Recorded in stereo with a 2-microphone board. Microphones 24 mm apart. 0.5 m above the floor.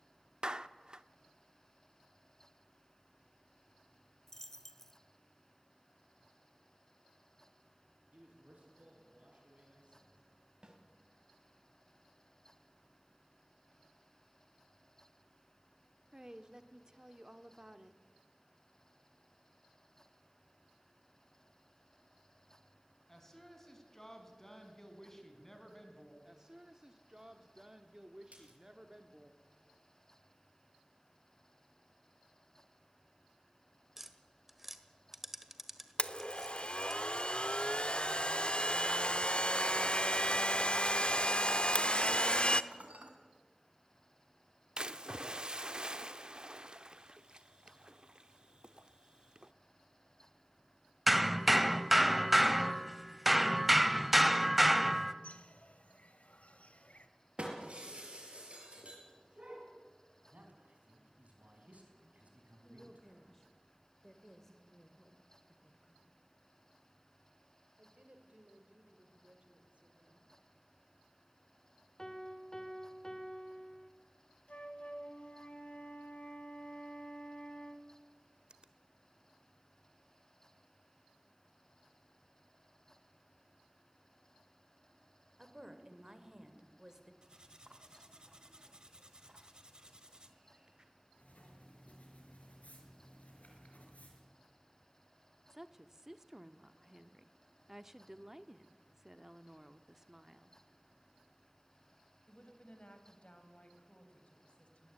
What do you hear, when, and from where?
0.4 s a clap: 35° right (ahead or behind), 0.7 m
4.3 s a dropped coin: 15° left (ahead or behind), 0.9 m
8.1 s a man speaking: 70° right (ahead or behind), 7.5 m
10.6 s a snare drum: 35° right (ahead or behind), 3 m
16.1 s a woman speaking: 25° right (ahead or behind), 1.3 m
23.1 s a woman speaking: 15° left (ahead or behind), 4 m
26.2 s a woman speaking: 20° right (ahead or behind), 1.3 m
28.3 s a splash: 70° right (ahead or behind), 5.5 m
34.0 s tapping: 10° right (ahead or behind), 1.4 m
36.0 s a blender: 50° left (ahead or behind), 0.8 m
42.7 s dishes clattering: 80° right, 3.5 m
44.8 s a splash: 35° right (ahead or behind), 0.8 m
51.1 s hammering: 5° right (ahead or behind), 0.9 m
55.2 s a bird: 75° left (ahead or behind), 1.3 m
57.4 s breaking glass: 50° right (ahead or behind), 5.5 m
60.3 s a man speaking: 75° right (ahead or behind), 5 m
62.6 s a woman speaking: 15° left (ahead or behind), 2 m
67.8 s a woman speaking: 60° right (ahead or behind), 2.5 m
72.0 s a piano: 25° left (ahead or behind), 1.7 m
74.5 s a flute: 65° left (ahead or behind), 3 m
78.5 s a finger snap: 40° right (ahead or behind), 1.2 m
85.4 s a woman speaking: 20° right (ahead or behind), 2.5 m
87.2 s cutlery clinking: 35° right (ahead or behind), 1.6 m
91.2 s writing: 85° left, 5 m
95.5 s a woman speaking: 15° right (ahead or behind), 0.9 m
102.3 s a woman speaking: 55° left (ahead or behind), 3.5 m